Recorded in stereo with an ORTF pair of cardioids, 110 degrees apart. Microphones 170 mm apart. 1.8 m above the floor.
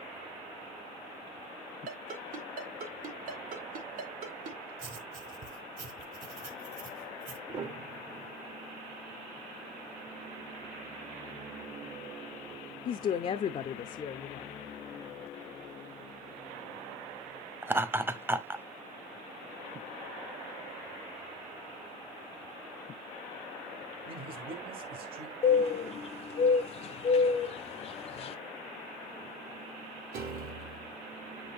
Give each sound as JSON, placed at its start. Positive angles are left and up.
{"t": 1.9, "sound": "a ringtone", "azimuth_deg": -60, "distance_m": 3.0}
{"t": 4.8, "sound": "writing", "azimuth_deg": -50, "distance_m": 1.4}
{"t": 7.5, "sound": "a piano", "azimuth_deg": -35, "distance_m": 0.8}
{"t": 12.8, "sound": "a woman speaking", "azimuth_deg": 40, "distance_m": 0.5}
{"t": 17.6, "sound": "laughter", "azimuth_deg": -15, "distance_m": 0.8}
{"t": 24.1, "sound": "a man speaking", "azimuth_deg": -65, "distance_m": 2.0}
{"t": 25.4, "sound": "a bird", "azimuth_deg": 40, "distance_m": 0.5}
{"t": 30.1, "sound": "a piano", "azimuth_deg": -65, "distance_m": 1.3}